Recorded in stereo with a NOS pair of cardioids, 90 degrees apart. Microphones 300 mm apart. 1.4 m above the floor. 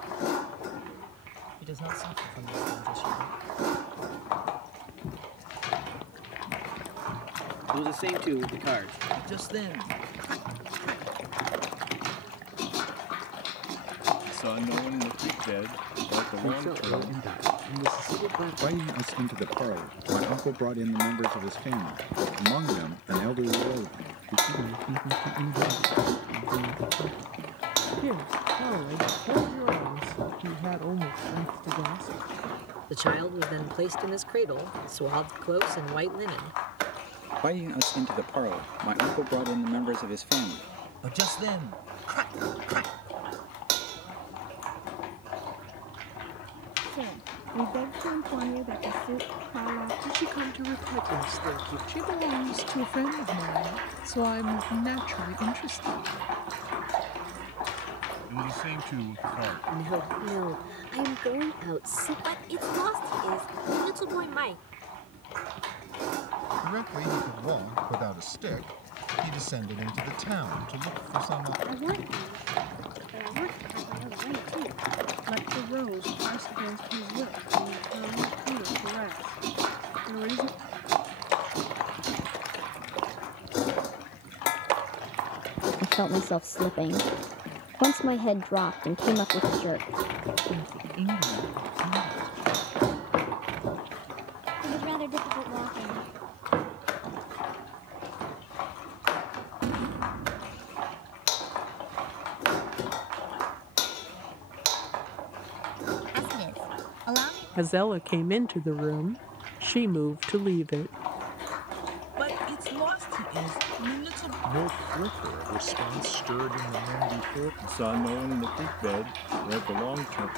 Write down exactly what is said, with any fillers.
He does not suffer from this condition. It was the same too with the cards. Just then. I saw no one in the creek bed about the long term. In Mississippi, inviting us into the parlor, my uncle brought in the members of his family, among them an elderly old man. Here, Charlie, close your eyes. He had only strength to gasp. The child was then placed in his cradle, swathed close in white linen. Inviting us into the parlor, my uncle brought in the members of his family. But just then, crack, crack. Sir, we beg to inform you that the suit Carla... Did she come to report? Yes, thank you. She belongs to a friend of mine, so I'm naturally interested. It was the same too with the card. No, no. I'm going out. But it's lost, he is. Little boy Mike. Directly he could walk without a stick, he descended into the town to look for some... I want you, but I want to have another way too. Like the rose pressed against his lip and the curly cooler caress. There isn't... I felt myself slipping. Once my head dropped and came up with a jerk. It was rather difficult walking. As Ella came into the room, she moved to leave it. But it's lost, he is. Little... No flicker of response stirred in the man before. Saw no one in the creek bed, read the long term.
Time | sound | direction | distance
1.6 | a man speaking | 60° right | ?
7.7 | a man speaking | 35° right | ?
9.2 | a man speaking | 55° right | ?
14.2 | a man speaking | 65° left | ?
16.4 | a man speaking | 60° right | ?
18.6 | a man speaking | 35° right | ?
24.5 | a man speaking | 50° right | ?
28.0 | a woman speaking | 45° right | ?
32.9 | a man speaking | 50° right | ?
37.4 | a man speaking | 30° right | ?
41.0 | a man speaking | 70° right | ?
46.8 | a woman speaking | 60° right | ?
50.0 | a woman speaking | 40° right | ?
51.9 | a woman speaking | 35° left | ?
58.3 | a man speaking | 65° right | ?
59.7 | a woman speaking | 40° right | ?
62.2 | a woman speaking | 60° right | ?
66.6 | a man speaking | 50° right | ?
71.7 | a woman speaking | 30° right | ?
75.3 | a woman speaking | 45° right | ?
85.8 | a woman speaking | 20° left | ?
90.5 | a woman speaking | 60° right | ?
94.6 | a woman speaking | 20° right | ?
99.6 | an explosion | 55° right | ?
106.1 | a woman speaking | 65° right | ?
107.6 | a woman speaking | 5° right | ?
112.2 | a woman speaking | 55° right | ?
114.5 | a man speaking | 50° right | ?
117.6 | a man speaking | 5° right | ?